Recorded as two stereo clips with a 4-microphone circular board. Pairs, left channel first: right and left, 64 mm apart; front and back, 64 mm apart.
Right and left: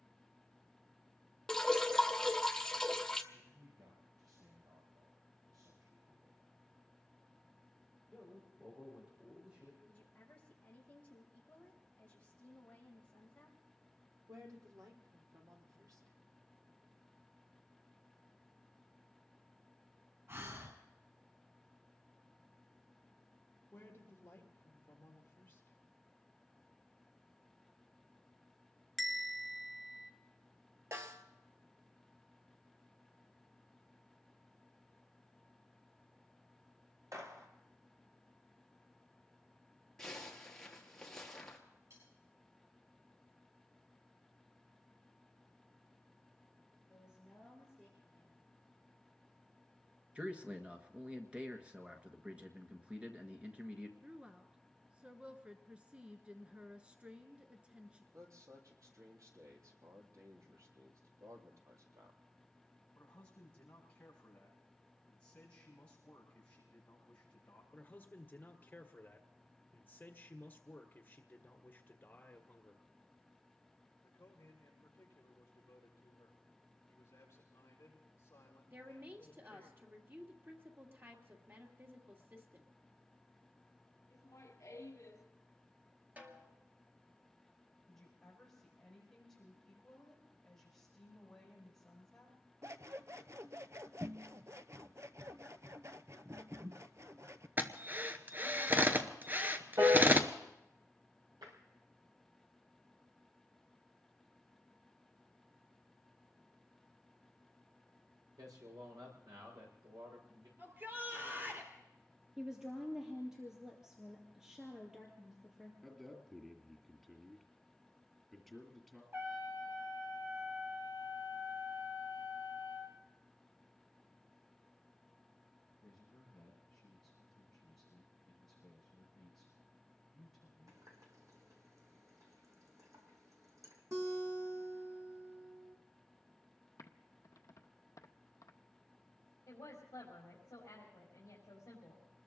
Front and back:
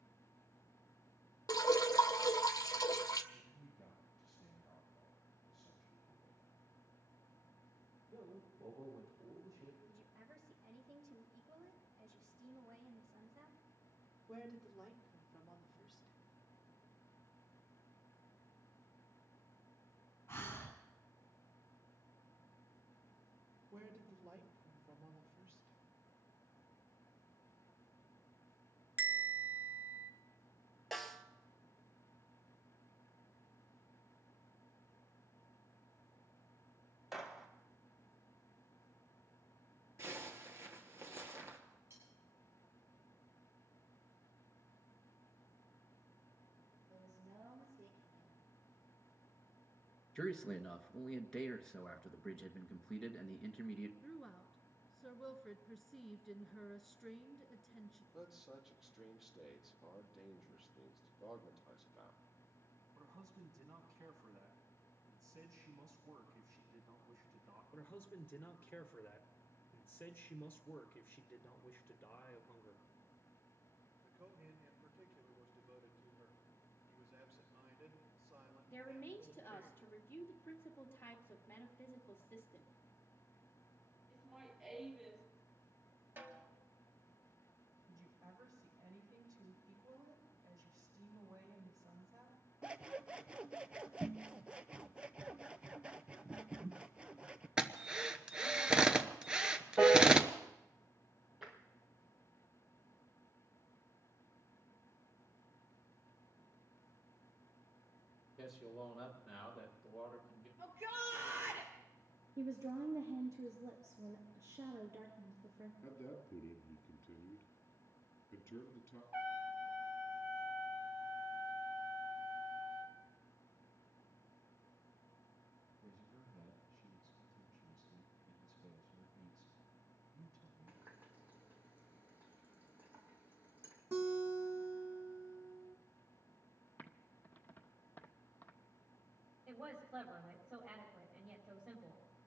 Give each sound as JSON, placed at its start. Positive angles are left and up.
{"t": 1.5, "sound": "dripping", "azimuth_deg": -5, "distance_m": 0.9}
{"t": 3.3, "sound": "a man speaking", "azimuth_deg": 85, "distance_m": 5.5}
{"t": 8.1, "sound": "a man speaking", "azimuth_deg": 165, "distance_m": 6.0}
{"t": 9.9, "sound": "a woman speaking", "azimuth_deg": -155, "distance_m": 4.0}
{"t": 14.3, "sound": "a woman speaking", "azimuth_deg": 90, "distance_m": 4.0}
{"t": 20.3, "sound": "breathing", "azimuth_deg": 50, "distance_m": 7.5}
{"t": 23.7, "sound": "a woman speaking", "azimuth_deg": -140, "distance_m": 3.0}
{"t": 29.0, "sound": "a bell", "azimuth_deg": 180, "distance_m": 0.8}
{"t": 30.9, "sound": "a snare drum", "azimuth_deg": 85, "distance_m": 1.3}
{"t": 37.1, "sound": "a gunshot", "azimuth_deg": 95, "distance_m": 3.0}
{"t": 40.0, "sound": "a zipper", "azimuth_deg": -170, "distance_m": 2.0}
{"t": 41.9, "sound": "cutlery clinking", "azimuth_deg": 130, "distance_m": 9.5}
{"t": 46.9, "sound": "a woman speaking", "azimuth_deg": 165, "distance_m": 5.0}
{"t": 50.1, "sound": "a man speaking", "azimuth_deg": 60, "distance_m": 1.5}
{"t": 54.0, "sound": "a woman speaking", "azimuth_deg": 80, "distance_m": 1.1}
{"t": 58.1, "sound": "a man speaking", "azimuth_deg": 95, "distance_m": 3.0}
{"t": 63.0, "sound": "a man speaking", "azimuth_deg": -160, "distance_m": 7.5}
{"t": 67.7, "sound": "a man speaking", "azimuth_deg": -50, "distance_m": 1.4}
{"t": 74.0, "sound": "a man speaking", "azimuth_deg": -135, "distance_m": 6.5}
{"t": 78.7, "sound": "a woman speaking", "azimuth_deg": 45, "distance_m": 2.5}
{"t": 84.1, "sound": "laughter", "azimuth_deg": -105, "distance_m": 3.0}
{"t": 86.2, "sound": "a snare drum", "azimuth_deg": 140, "distance_m": 2.0}
{"t": 87.9, "sound": "a woman speaking", "azimuth_deg": -175, "distance_m": 5.5}
{"t": 92.6, "sound": "scissors", "azimuth_deg": 110, "distance_m": 0.6}
{"t": 97.6, "sound": "a drill", "azimuth_deg": 115, "distance_m": 0.9}
{"t": 99.8, "sound": "a piano", "azimuth_deg": 105, "distance_m": 6.5}
{"t": 101.4, "sound": "tapping", "azimuth_deg": 95, "distance_m": 4.0}
{"t": 108.4, "sound": "a man speaking", "azimuth_deg": 90, "distance_m": 6.5}
{"t": 110.6, "sound": "a shout", "azimuth_deg": 140, "distance_m": 3.0}
{"t": 112.4, "sound": "a woman speaking", "azimuth_deg": 170, "distance_m": 2.5}
{"t": 115.8, "sound": "a man speaking", "azimuth_deg": 5, "distance_m": 2.0}
{"t": 119.1, "sound": "a trumpet", "azimuth_deg": 130, "distance_m": 2.0}
{"t": 125.8, "sound": "a man speaking", "azimuth_deg": -175, "distance_m": 8.5}
{"t": 130.7, "sound": "a running tap", "azimuth_deg": 120, "distance_m": 3.5}
{"t": 133.9, "sound": "a guitar", "azimuth_deg": 130, "distance_m": 3.5}
{"t": 136.8, "sound": "typing on a keyboard", "azimuth_deg": -60, "distance_m": 0.6}
{"t": 139.5, "sound": "a woman speaking", "azimuth_deg": -125, "distance_m": 4.5}